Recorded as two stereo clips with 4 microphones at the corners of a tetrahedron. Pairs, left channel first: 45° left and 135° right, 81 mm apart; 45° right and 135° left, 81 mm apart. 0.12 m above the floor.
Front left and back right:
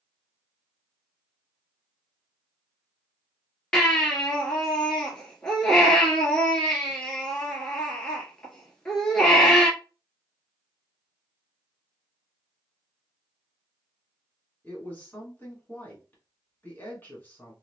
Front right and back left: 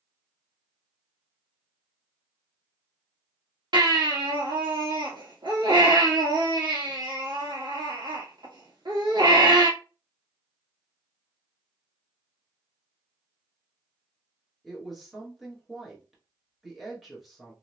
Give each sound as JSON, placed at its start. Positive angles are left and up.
{"t": 3.7, "sound": "a baby crying", "azimuth_deg": 125, "distance_m": 1.2}
{"t": 14.6, "sound": "a woman speaking", "azimuth_deg": 50, "distance_m": 1.4}